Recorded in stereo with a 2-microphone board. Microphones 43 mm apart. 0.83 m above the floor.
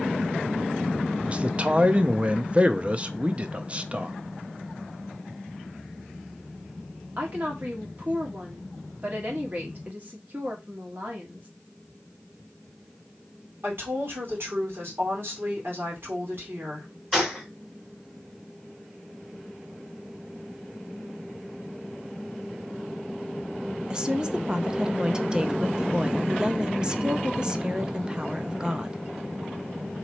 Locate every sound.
1.3 s a man speaking: 30° right (ahead or behind), 0.5 m
7.2 s a woman speaking: 40° right (ahead or behind), 1.6 m
13.6 s a woman speaking: 60° right (ahead or behind), 2.5 m
17.1 s a gunshot: 15° right (ahead or behind), 1.6 m
23.9 s a woman speaking: 20° right (ahead or behind), 0.5 m